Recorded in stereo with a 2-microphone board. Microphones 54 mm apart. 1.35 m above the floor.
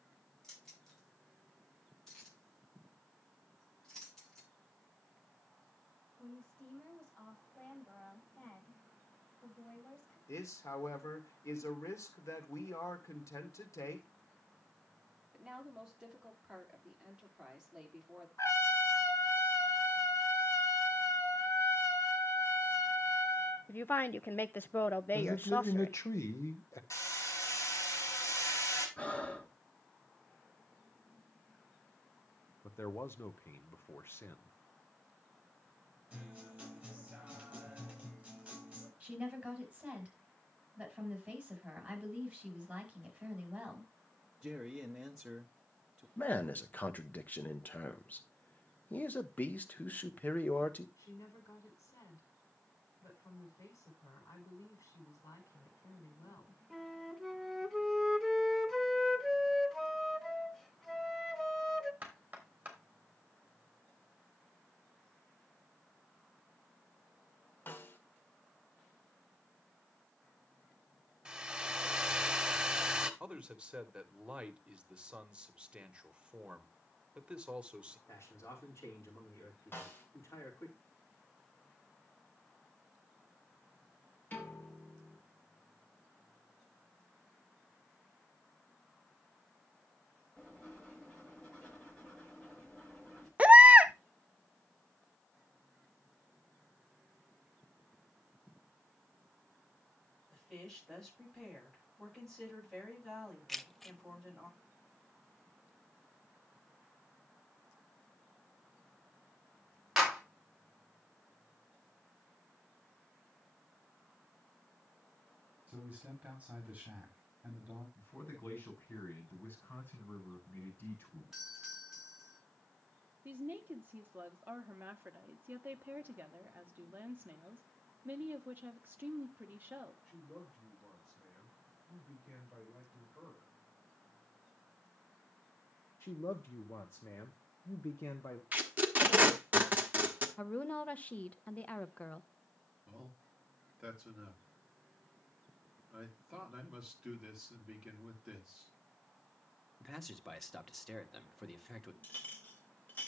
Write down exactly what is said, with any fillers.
When the steamer was off Flamborough Head, the boilers... This, however, is a risk that we are content to take. But now the most difficult part of the enterprise lay before them. If you find you can make this boat obey your sorcery... Does it live in a tree? But there was no pain before sin. She never got it said, but from the face of her, I believe she was liking it fairly well. Jerry, in answer to... Man is a contradiction in terms. He is a beast whose superiority... She never got it said, but from the face of her, I believe she was liking it fairly well. Others have said that light is the sun's substantial form, but this also... Fashions often change among the earth people who tire quick. The fish thus prepared were considered very valuable and formed an art. So we stepped outside the shack, and the dog... Before the glacial period, the Wisconsin River made a detour. These naked sea slugs are hermaphrodites, yet they pair together, as do land snails, many of which have extremely pretty shells. She loved you once, ma'am. You began by liking her. She loved you once, ma'am. You began by... Harun al-Rashid and the Arab girl. Well, that's enough. I thought I must do this and begin with this. Passers-by stopped to stare at them, for the effect would...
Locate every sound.
0.4 s keys jangling: 10° left (ahead or behind), 6 m; by 4.5 s 5° left (ahead or behind), 8.5 m
6.2 s a woman speaking: 20° left (ahead or behind), 6.5 m
10.3 s a man speaking: 80° left, 2.5 m
15.3 s a woman speaking: 15° right (ahead or behind), 3 m
18.4 s a trumpet: 75° left (ahead or behind), 2.5 m
23.7 s a woman speaking: 40° left (ahead or behind), 0.6 m
25.1 s a man speaking: 70° left (ahead or behind), 1.3 m
26.9 s hammering: 65° left (ahead or behind), 4.5 m
29.0 s breathing: 25° left (ahead or behind), 1.2 m
32.6 s a man speaking: 50° left (ahead or behind), 0.9 m
36.1 s a guitar: 20° right (ahead or behind), 6 m
39.0 s a woman speaking: 20° right (ahead or behind), 5.5 m
44.4 s a man speaking: 15° right (ahead or behind), 0.9 m
46.2 s a man speaking: 35° left (ahead or behind), 1.2 m
51.0 s a woman speaking: 80° left, 5.5 m
56.7 s a flute: 5° left (ahead or behind), 1.3 m
62.0 s knocking: 30° right (ahead or behind), 3 m
67.7 s a snare drum: 40° left (ahead or behind), 1.3 m
71.2 s a hair dryer: 15° right (ahead or behind), 1.7 m
73.2 s a man speaking: 20° right (ahead or behind), 1.3 m
78.1 s a man speaking: 60° left (ahead or behind), 4.5 m
79.7 s a snare drum: 40° left (ahead or behind), 4.5 m
84.3 s a piano: 30° left (ahead or behind), 6.5 m
90.4 s writing: 10° left (ahead or behind), 9 m
93.4 s a baby crying: 25° right (ahead or behind), 0.6 m
100.3 s a woman speaking: 5° left (ahead or behind), 8.5 m
103.5 s keys jangling: 5° left (ahead or behind), 0.5 m
110.0 s a clap: 10° right (ahead or behind), 4 m
115.7 s a man speaking: 30° right (ahead or behind), 3.5 m
118.0 s a man speaking: 35° left (ahead or behind), 6.5 m
121.3 s a doorbell: 10° right (ahead or behind), 4 m
123.2 s a woman speaking: 35° right (ahead or behind), 1.3 m
130.0 s a man speaking: 5° left (ahead or behind), 6.5 m
136.0 s a man speaking: 70° left (ahead or behind), 1.0 m
138.5 s tape being pulled: 35° right (ahead or behind), 1.2 m
140.4 s a woman speaking: 30° left (ahead or behind), 0.7 m
142.9 s a man speaking: 15° right (ahead or behind), 3 m
149.8 s a man speaking: 5° left (ahead or behind), 1.1 m
152.0 s a clink: 30° left (ahead or behind), 1.9 m